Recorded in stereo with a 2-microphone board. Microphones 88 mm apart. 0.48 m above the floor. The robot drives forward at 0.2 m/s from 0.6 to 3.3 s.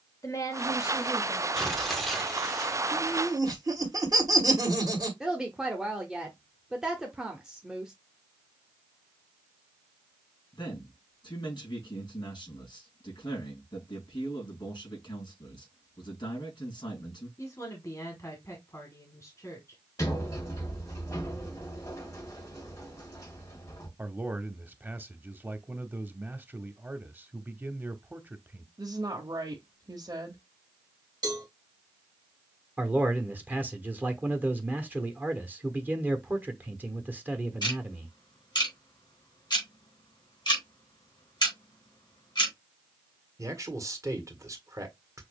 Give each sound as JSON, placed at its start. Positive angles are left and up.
{"t": 0.2, "sound": "a woman speaking", "side_deg": 35, "distance_m": 1.9}
{"t": 1.5, "sound": "tearing paper", "side_deg": 0, "distance_m": 1.1}
{"t": 2.9, "sound": "laughter", "side_deg": -50, "distance_m": 2.0}
{"t": 5.2, "sound": "a woman speaking", "side_deg": -5, "distance_m": 1.0}
{"t": 10.5, "sound": "a man speaking", "side_deg": 55, "distance_m": 4.0}
{"t": 17.4, "sound": "a woman speaking", "side_deg": 35, "distance_m": 1.5}
{"t": 20.0, "sound": "a sliding door", "side_deg": 35, "distance_m": 2.5}
{"t": 24.0, "sound": "a man speaking", "side_deg": -20, "distance_m": 0.7}
{"t": 28.8, "sound": "a woman speaking", "side_deg": -45, "distance_m": 1.6}
{"t": 31.2, "sound": "a cowbell", "side_deg": -55, "distance_m": 2.0}
{"t": 32.8, "sound": "a man speaking", "side_deg": -20, "distance_m": 1.2}
{"t": 37.6, "sound": "ticking", "side_deg": 55, "distance_m": 3.5}
{"t": 43.4, "sound": "a man speaking", "side_deg": -35, "distance_m": 1.6}